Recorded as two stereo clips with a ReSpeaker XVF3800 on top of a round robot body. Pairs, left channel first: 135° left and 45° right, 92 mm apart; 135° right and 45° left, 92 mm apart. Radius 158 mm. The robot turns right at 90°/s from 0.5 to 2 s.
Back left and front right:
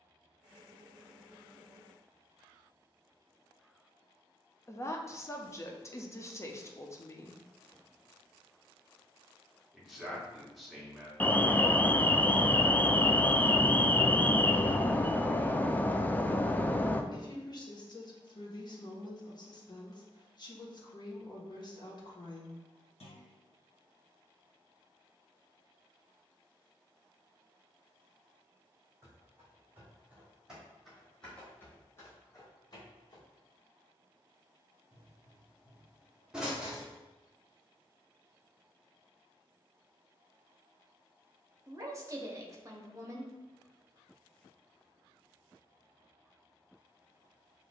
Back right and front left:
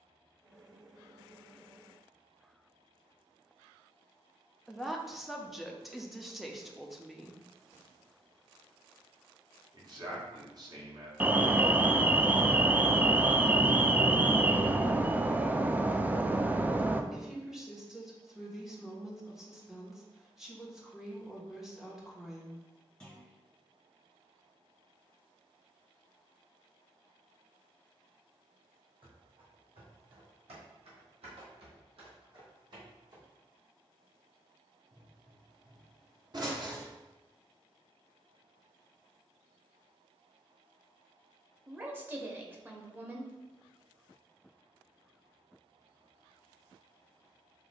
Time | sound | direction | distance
4.7 | a woman speaking | 135° left | 0.8 m
9.7 | a man speaking | 45° left | 1.6 m
11.2 | an alarm | 90° left | 0.6 m
17.1 | a woman speaking | 130° left | 1.5 m
23.0 | a clunk | 145° left | 2 m
29.0 | running footsteps | 15° left | 1.8 m
34.9 | a pop | 35° left | 1.4 m
41.7 | a woman speaking | 10° right | 1.1 m